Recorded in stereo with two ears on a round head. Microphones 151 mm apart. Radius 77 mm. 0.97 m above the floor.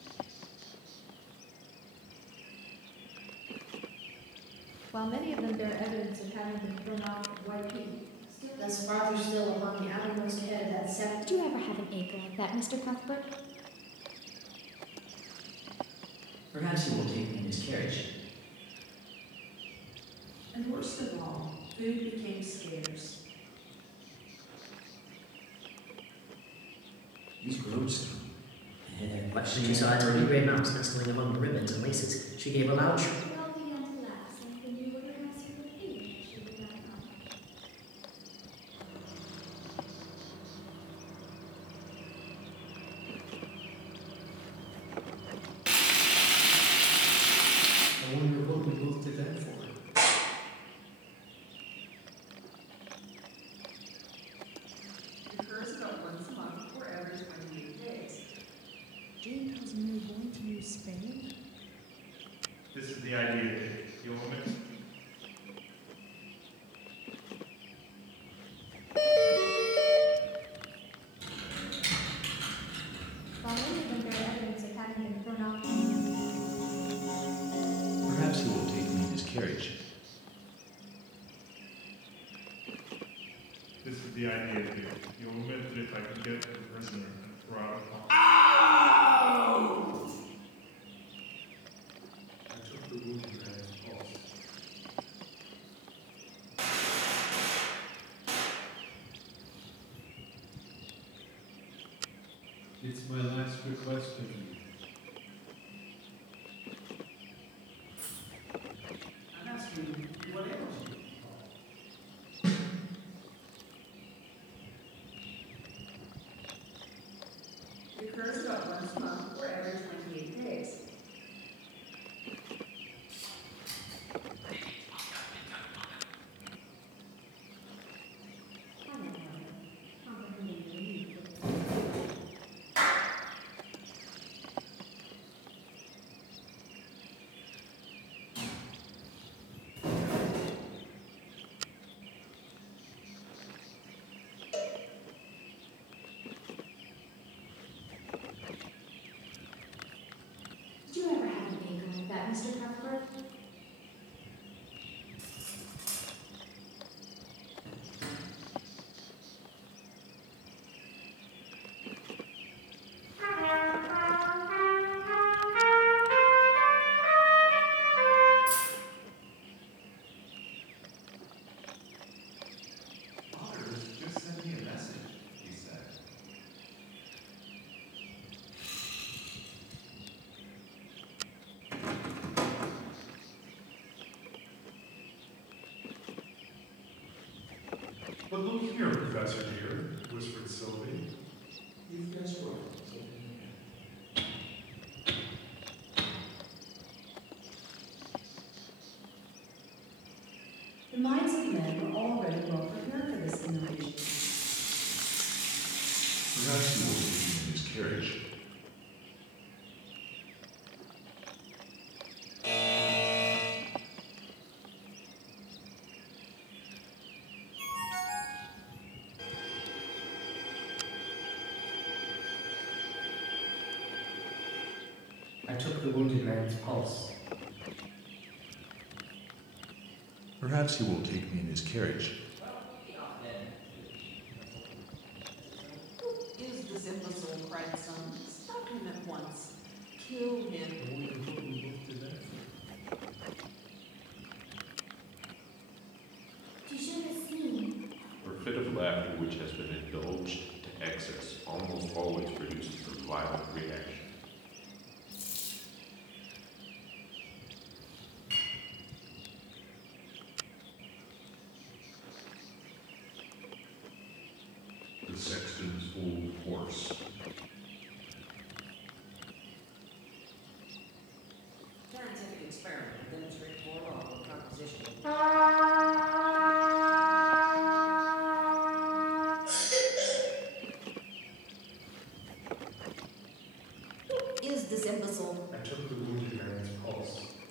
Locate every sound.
4.9 s a woman speaking: 15° left (ahead or behind), 0.7 m; by 8.5 s 70° right (ahead or behind), 2.0 m
8.6 s a woman speaking: 60° right (ahead or behind), 2.5 m
11.2 s a woman speaking: 30° left (ahead or behind), 0.5 m
16.5 s a man speaking: 20° right (ahead or behind), 2.0 m
20.5 s a woman speaking: 70° right (ahead or behind), 3 m
27.4 s a man speaking: 30° right (ahead or behind), 1.1 m
29.3 s a man speaking: 65° left (ahead or behind), 1.0 m
33.2 s a woman speaking: 40° left (ahead or behind), 1.5 m
38.7 s a microwave: 75° right (ahead or behind), 1.9 m
45.7 s frying: 5° right (ahead or behind), 0.7 m
48.0 s a man speaking: 50° right (ahead or behind), 1.5 m
50.0 s tearing paper: 20° right (ahead or behind), 1.0 m
55.3 s a woman speaking: 85° right, 1.7 m
59.2 s a woman speaking: 40° right (ahead or behind), 0.6 m
62.7 s a man speaking: 65° right (ahead or behind), 1.7 m
64.5 s a snare drum: 25° left (ahead or behind), 0.6 m
69.0 s a doorbell: 20° left (ahead or behind), 0.7 m
71.2 s typing on a keyboard: 50° right (ahead or behind), 2 m
73.4 s a woman speaking: 20° left (ahead or behind), 1.0 m
75.6 s a piano: 45° left (ahead or behind), 0.6 m
78.1 s a man speaking: centre (ahead or behind), 0.6 m
83.8 s a man speaking: 50° left (ahead or behind), 1.0 m
88.1 s a scream: 50° left (ahead or behind), 0.7 m
89.9 s writing: 50° right (ahead or behind), 1.7 m
92.5 s a man speaking: 65° left (ahead or behind), 1.9 m
96.6 s a gunshot: 40° right (ahead or behind), 0.6 m
102.8 s a man speaking: 30° left (ahead or behind), 1.0 m
108.0 s a dropped coin: 50° right (ahead or behind), 3 m
109.3 s a man speaking: 70° right (ahead or behind), 2.5 m
112.4 s a snare drum: 5° left (ahead or behind), 1.1 m
118.0 s a woman speaking: 60° right (ahead or behind), 3 m
123.1 s a camera shutter: 30° right (ahead or behind), 2.5 m
124.5 s whispering: 5° right (ahead or behind), 0.7 m
128.9 s a woman speaking: 35° right (ahead or behind), 0.9 m
131.3 s crumpling: 15° right (ahead or behind), 2.5 m
132.8 s a clap: 50° right (ahead or behind), 2 m
138.3 s a gunshot: 30° left (ahead or behind), 1.0 m
139.8 s crumpling: 30° right (ahead or behind), 2.5 m
144.5 s a cowbell: 35° left (ahead or behind), 0.9 m
150.9 s a woman speaking: 20° left (ahead or behind), 1.5 m
155.2 s cutlery clinking: 20° right (ahead or behind), 1.6 m
157.7 s a drawer: 50° right (ahead or behind), 1.1 m
163.2 s a trumpet: 40° right (ahead or behind), 3 m
168.5 s a dropped coin: 30° right (ahead or behind), 2 m
173.3 s a man speaking: 45° right (ahead or behind), 1.7 m
178.5 s a whoosh: 60° left (ahead or behind), 1.6 m
181.7 s a rattle: 15° right (ahead or behind), 0.5 m
188.3 s a man speaking: 45° right (ahead or behind), 3 m
191.9 s a woman speaking: 55° right (ahead or behind), 3 m
194.2 s a whoosh: 65° right (ahead or behind), 0.6 m
200.9 s a woman speaking: 35° right (ahead or behind), 2 m
204.0 s a running tap: 55° right (ahead or behind), 1.6 m
206.3 s a man speaking: 10° right (ahead or behind), 1.1 m
212.4 s a buzzer: 15° left (ahead or behind), 0.5 m
217.6 s a ringtone: 35° right (ahead or behind), 3 m
219.2 s a violin: 25° left (ahead or behind), 1.0 m
225.5 s a man speaking: 10° right (ahead or behind), 2.5 m
230.4 s a man speaking: 20° right (ahead or behind), 0.5 m
232.4 s a man speaking: 15° right (ahead or behind), 1.9 m
236.0 s a woman speaking: 10° right (ahead or behind), 1.4 m
240.8 s a man speaking: 30° left (ahead or behind), 0.9 m
246.7 s a woman speaking: 60° right (ahead or behind), 1.8 m
248.2 s a man speaking: 5° left (ahead or behind), 1.0 m
255.1 s a dropped coin: 35° left (ahead or behind), 0.7 m
258.3 s a clink: 45° right (ahead or behind), 3 m
265.1 s a man speaking: 20° right (ahead or behind), 1.4 m
271.9 s a man speaking: 15° right (ahead or behind), 1.6 m
275.0 s a trumpet: 5° left (ahead or behind), 0.8 m
279.5 s a baby crying: 5° right (ahead or behind), 2 m
284.1 s a woman speaking: 40° right (ahead or behind), 0.9 m
285.5 s a man speaking: 45° right (ahead or behind), 2.5 m